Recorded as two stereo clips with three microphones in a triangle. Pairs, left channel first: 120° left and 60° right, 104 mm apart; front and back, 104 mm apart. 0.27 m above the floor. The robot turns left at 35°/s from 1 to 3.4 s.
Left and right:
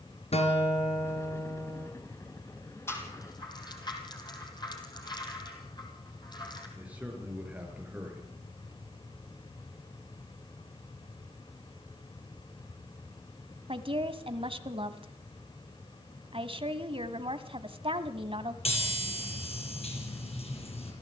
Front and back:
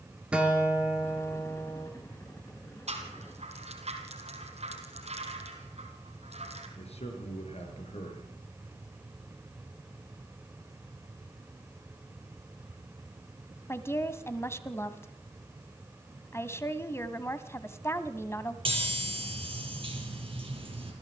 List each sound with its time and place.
0.3 s a guitar: 100° left, 3 m; by 1.9 s 70° left, 3 m
2.9 s a rattle: 175° right, 3 m; by 6.7 s 170° left, 3 m
6.8 s a man speaking: 15° left, 5.5 m
13.7 s a woman speaking: 60° right, 1.5 m
18.6 s a chime: 145° left, 6 m